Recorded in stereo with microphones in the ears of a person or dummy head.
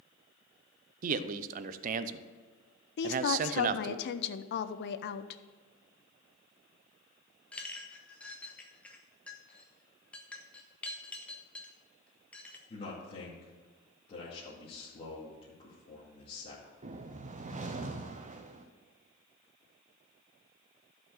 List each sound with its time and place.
1.0 s a man speaking: 50° right (ahead or behind), 0.6 m
3.0 s a woman speaking: 65° left (ahead or behind), 0.7 m
7.5 s a clink: 10° left (ahead or behind), 1.0 m
12.7 s a man speaking: 35° left (ahead or behind), 2 m
16.8 s a whoosh: 35° right (ahead or behind), 0.7 m